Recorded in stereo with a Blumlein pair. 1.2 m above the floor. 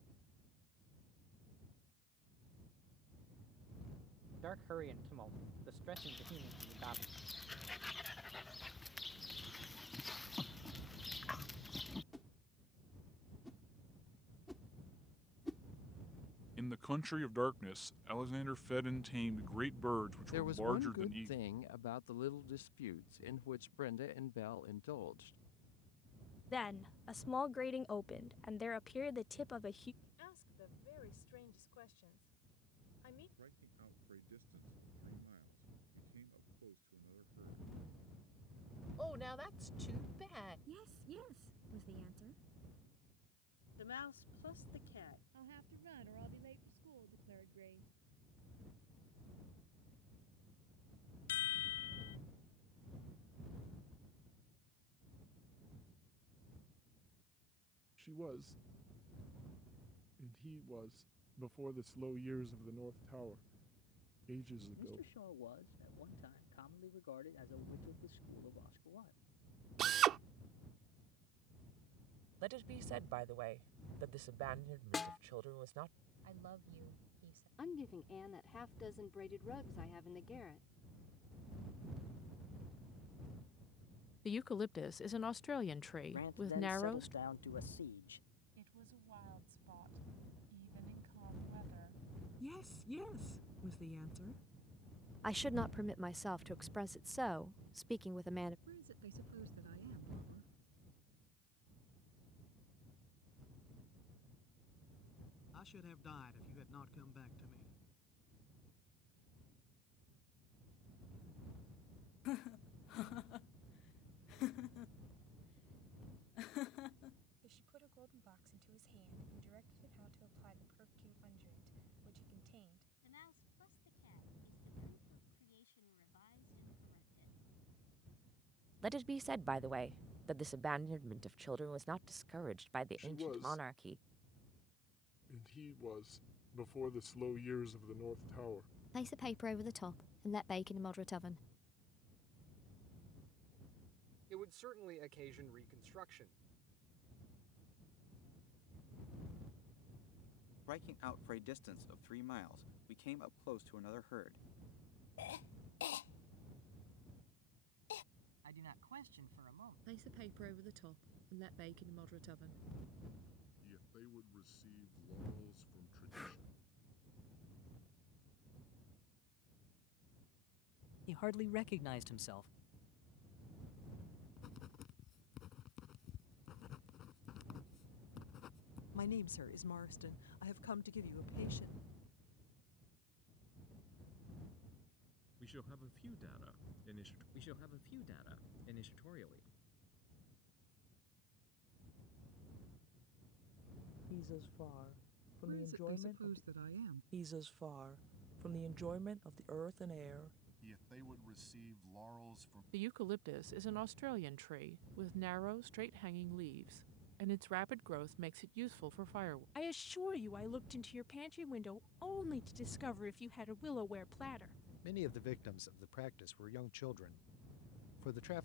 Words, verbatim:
Dark hurry and tumult, distressing the humans in the battle. In the country of darkness, Alexander fed and tamed great birds which there were larger than eagles. There was one good thing about the little disputes in which Brenda and Belle indulged. Then, a small grating opened, and there appeared the tip of a huge... Ask the very strangest questions. I mean... Striking out for a distance of three miles, we came up close to another herd. Oh, now that's too bad. Yes, yes, was the answer. The mouse plus the cat. I'll have to run or I'll be late for school, declared Grace. She was, and he was, before the slow years of the North Tower, ages ago. Mister Shaw was, at one time, commonly regarded as a wit of the school of Oscar Wilde. Let it be said, by the way, that this abandonment of children was not... I love you, he said. I'm giving Anne that half-dozen braided rugs I have in the garret. The eucalyptus is an Australian tree Grant with narrow... down to a siege. It was a wild spot, even in calm weather. Yes, yes, was the answer. I should not permit myself to express it so, speaking with a man of... Where is it they suppose that I am, Mama? I should have died if you had not come back to me. She put a golden box into his hand and directed him how to apply the perfume unguent, which it contained. The mouse plus the cat is the proof of creation revised and corrected. Let it be said, by the way, that this abandonment of children was not discouraged by the she ancient was, monarchy. And he was, before the slow years of the North Tower. Place a paper over the top and let bake in a moderate oven. It would certainly occasion reconstruction. Striking out for a distance of three miles, we came up close to another herd. I do not question for a moment. Place a paper over the top and let bake in a moderate oven. If they would receive laurels from tradition. He hardly recognized himself. My name, sir, is Marston. I have come to give you a patient. We shall have a few data. Initi we shall have a few data initiatorially. He's as far from Where the is enjoyment. It they suppose that I am? He's as far from the enjoyment of the earth and air. If they would receive laurels from... The eucalyptus is an Australian tree with narrow, straight-hanging leaves, and its rapid growth makes it useful for firewood. I assure you I looked into your pantry window only to discover if you had a willow-ware platter. Many of the victims of the practice were young children. For the traffic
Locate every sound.
4.4 s a man speaking: 30° right
6.0 s footsteps: 10° left
12.1 s a whoosh: 5° left
16.6 s a man speaking: straight ahead
20.3 s a woman speaking: 55° left
26.5 s a woman speaking: 15° left
30.0 s a woman speaking: 50° left
33.4 s a man speaking: 70° right
39.0 s a woman speaking: straight ahead
40.7 s a woman speaking: 30° right
43.8 s a woman speaking: 65° left
45.3 s a woman speaking: 65° right
51.3 s a chime: 55° left
58.0 s a man speaking: 5° right
64.8 s a man speaking: 60° left
69.8 s a drill: 30° right
72.4 s a woman speaking: 50° right
74.9 s a snare drum: 15° left
76.2 s a woman speaking: 60° right
77.6 s a woman speaking: 20° left
84.2 s a woman speaking: 20° left
86.1 s a man speaking: 70° left
88.6 s a woman speaking: 60° right
92.4 s a woman speaking: 5° left
95.2 s a woman speaking: straight ahead
98.7 s a woman speaking: 65° right
105.5 s a man speaking: 20° left
112.2 s laughter: 40° left
117.4 s a woman speaking: 35° right
123.0 s a woman speaking: 60° left
128.8 s a woman speaking: 10° right
133.0 s a man speaking: 20° left
138.9 s a woman speaking: 15° left
144.3 s a man speaking: 35° right
150.7 s a man speaking: 50° left
155.2 s a cough: 60° left
158.4 s a man speaking: 65° right
159.9 s a woman speaking: 45° right
163.6 s a man speaking: 35° left
166.1 s breathing: 5° left
171.1 s a man speaking: 45° left
174.4 s writing: 30° left
178.9 s a woman speaking: 65° left
185.4 s a man speaking: straight ahead
187.3 s a man speaking: 40° left
194.1 s a woman speaking: 45° left
195.5 s a woman speaking: 70° right
197.1 s a woman speaking: 20° right
200.6 s a man speaking: 10° right
202.7 s a woman speaking: 50° right
209.6 s a woman speaking: 15° left
214.8 s a man speaking: 50° left